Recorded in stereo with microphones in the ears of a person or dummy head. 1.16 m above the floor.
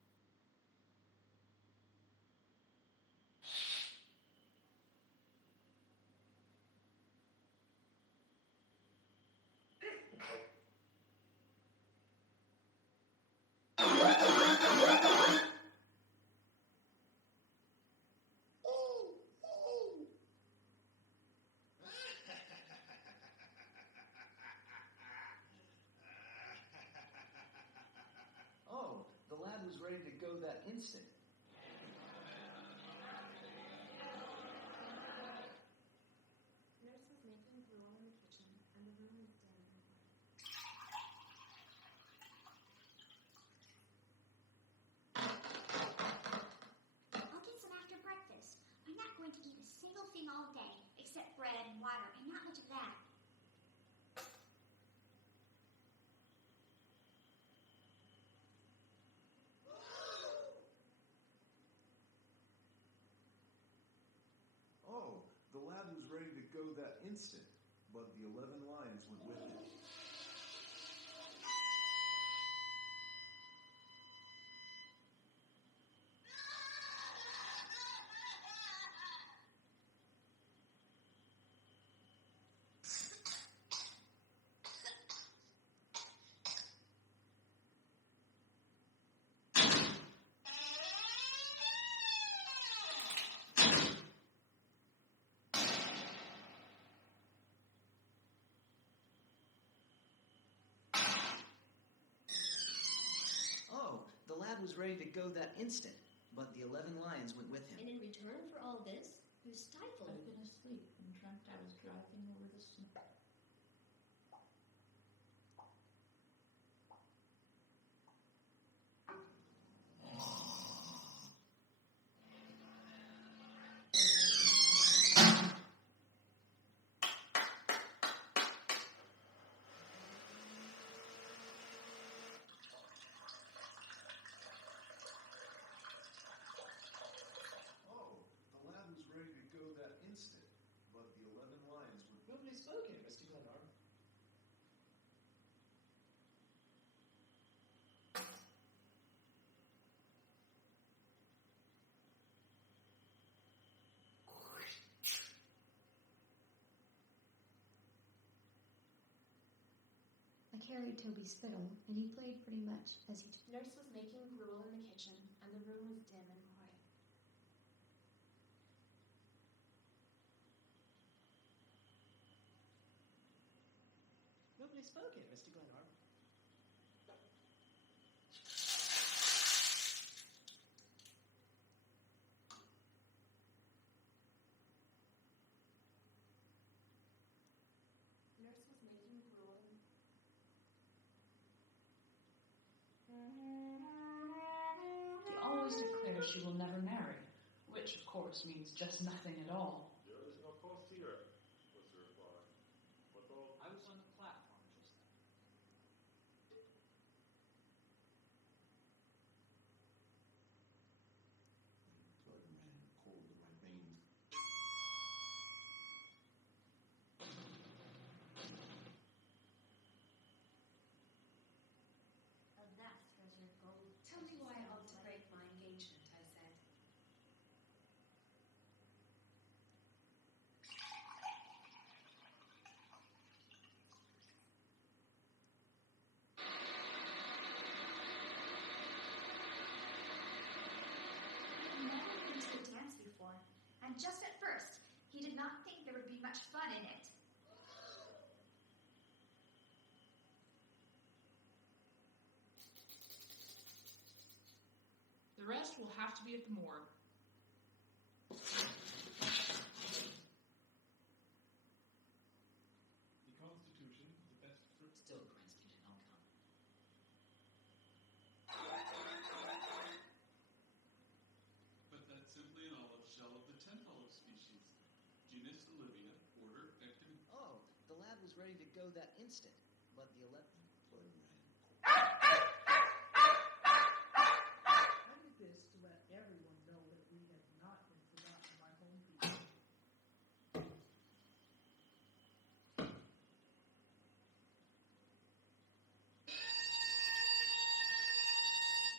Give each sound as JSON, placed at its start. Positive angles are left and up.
{"t": 3.4, "sound": "a hiss", "side_deg": 0, "distance_m": 1.2}
{"t": 9.8, "sound": "a sneeze", "side_deg": -5, "distance_m": 1.5}
{"t": 13.8, "sound": "an alarm", "side_deg": 0, "distance_m": 0.9}
{"t": 18.6, "sound": "a bird", "side_deg": -65, "distance_m": 0.5}
{"t": 21.8, "sound": "laughter", "side_deg": 45, "distance_m": 1.1}
{"t": 28.7, "sound": "a man speaking", "side_deg": -20, "distance_m": 0.9}
{"t": 31.4, "sound": "a microwave", "side_deg": 10, "distance_m": 1.4}
{"t": 36.8, "sound": "a woman speaking", "side_deg": -45, "distance_m": 0.9}
{"t": 40.4, "sound": "a splash", "side_deg": 10, "distance_m": 2.5}
{"t": 45.1, "sound": "tearing paper", "side_deg": -45, "distance_m": 0.6}
{"t": 47.3, "sound": "a woman speaking", "side_deg": -60, "distance_m": 0.9}
{"t": 54.2, "sound": "keys jangling", "side_deg": -5, "distance_m": 0.7}
{"t": 59.6, "sound": "breathing", "side_deg": 70, "distance_m": 0.7}
{"t": 64.8, "sound": "a man speaking", "side_deg": -5, "distance_m": 0.6}
{"t": 69.0, "sound": "a toilet flushing", "side_deg": 0, "distance_m": 1.9}
{"t": 71.4, "sound": "a violin", "side_deg": 50, "distance_m": 2.5}
{"t": 76.2, "sound": "crying", "side_deg": 40, "distance_m": 1.2}
{"t": 82.8, "sound": "a cough", "side_deg": -70, "distance_m": 0.8}
{"t": 89.5, "sound": "a door slam", "side_deg": 85, "distance_m": 1.3}
{"t": 92.9, "sound": "crushing", "side_deg": -50, "distance_m": 0.9}
{"t": 95.5, "sound": "a pop", "side_deg": 10, "distance_m": 1.2}
{"t": 102.3, "sound": "a door slam", "side_deg": -55, "distance_m": 1.4}
{"t": 103.7, "sound": "a man speaking", "side_deg": 65, "distance_m": 0.6}
{"t": 107.8, "sound": "a woman speaking", "side_deg": 40, "distance_m": 1.1}
{"t": 110.1, "sound": "a woman speaking", "side_deg": 65, "distance_m": 0.9}
{"t": 113.0, "sound": "a pop", "side_deg": 85, "distance_m": 1.0}
{"t": 119.1, "sound": "snoring", "side_deg": 85, "distance_m": 1.4}
{"t": 122.2, "sound": "a microwave", "side_deg": 75, "distance_m": 0.7}
{"t": 123.9, "sound": "a door slam", "side_deg": -25, "distance_m": 0.7}
{"t": 127.0, "sound": "a clap", "side_deg": 50, "distance_m": 0.9}
{"t": 128.9, "sound": "a blender", "side_deg": 60, "distance_m": 1.2}
{"t": 132.5, "sound": "a running tap", "side_deg": -60, "distance_m": 0.9}
{"t": 137.8, "sound": "a man speaking", "side_deg": 60, "distance_m": 2.5}
{"t": 142.3, "sound": "a man speaking", "side_deg": -40, "distance_m": 1.3}
{"t": 148.1, "sound": "keys jangling", "side_deg": -60, "distance_m": 0.7}
{"t": 154.3, "sound": "throat clearing", "side_deg": -15, "distance_m": 1.1}
{"t": 160.5, "sound": "a woman speaking", "side_deg": -15, "distance_m": 0.7}
{"t": 163.5, "sound": "a woman speaking", "side_deg": 0, "distance_m": 1.7}
{"t": 174.6, "sound": "a man speaking", "side_deg": -60, "distance_m": 0.5}
{"t": 177.1, "sound": "crumpling", "side_deg": 20, "distance_m": 3.0}
{"t": 182.5, "sound": "tapping", "side_deg": 60, "distance_m": 1.1}
{"t": 188.4, "sound": "a woman speaking", "side_deg": 55, "distance_m": 1.7}
{"t": 193.1, "sound": "a flute", "side_deg": -15, "distance_m": 1.0}
{"t": 195.3, "sound": "a woman speaking", "side_deg": 30, "distance_m": 1.2}
{"t": 200.0, "sound": "a man speaking", "side_deg": 25, "distance_m": 0.9}
{"t": 203.6, "sound": "a man speaking", "side_deg": -15, "distance_m": 0.7}
{"t": 206.5, "sound": "a cowbell", "side_deg": 50, "distance_m": 2.5}
{"t": 211.9, "sound": "a man speaking", "side_deg": -55, "distance_m": 0.9}
{"t": 214.3, "sound": "a violin", "side_deg": -30, "distance_m": 0.6}
{"t": 217.2, "sound": "an explosion", "side_deg": -10, "distance_m": 0.7}
{"t": 222.6, "sound": "a woman speaking", "side_deg": 20, "distance_m": 1.7}
{"t": 224.0, "sound": "a woman speaking", "side_deg": 50, "distance_m": 1.5}
{"t": 230.6, "sound": "a splash", "side_deg": 5, "distance_m": 1.3}
{"t": 236.4, "sound": "boiling", "side_deg": -35, "distance_m": 1.4}
{"t": 241.6, "sound": "a woman speaking", "side_deg": -65, "distance_m": 1.1}
{"t": 247.4, "sound": "breathing", "side_deg": 20, "distance_m": 2.5}
{"t": 252.6, "sound": "a squeak", "side_deg": -10, "distance_m": 1.2}
{"t": 255.4, "sound": "a woman speaking", "side_deg": -45, "distance_m": 0.8}
{"t": 258.3, "sound": "scissors", "side_deg": 35, "distance_m": 0.8}
{"t": 263.3, "sound": "a man speaking", "side_deg": -30, "distance_m": 1.0}
{"t": 264.9, "sound": "a man speaking", "side_deg": 5, "distance_m": 2.0}
{"t": 268.5, "sound": "an alarm", "side_deg": 55, "distance_m": 2.5}
{"t": 271.9, "sound": "a man speaking", "side_deg": -65, "distance_m": 1.0}
{"t": 277.3, "sound": "a man speaking", "side_deg": 25, "distance_m": 0.5}
{"t": 280.5, "sound": "a man speaking", "side_deg": 40, "distance_m": 1.6}
{"t": 281.8, "sound": "a dog barking", "side_deg": -5, "distance_m": 1.2}
{"t": 285.1, "sound": "a woman speaking", "side_deg": 35, "distance_m": 0.7}
{"t": 288.2, "sound": "a rattle", "side_deg": 45, "distance_m": 1.2}
{"t": 290.5, "sound": "hammering", "side_deg": 20, "distance_m": 2.5}
{"t": 296.3, "sound": "a violin", "side_deg": -35, "distance_m": 0.6}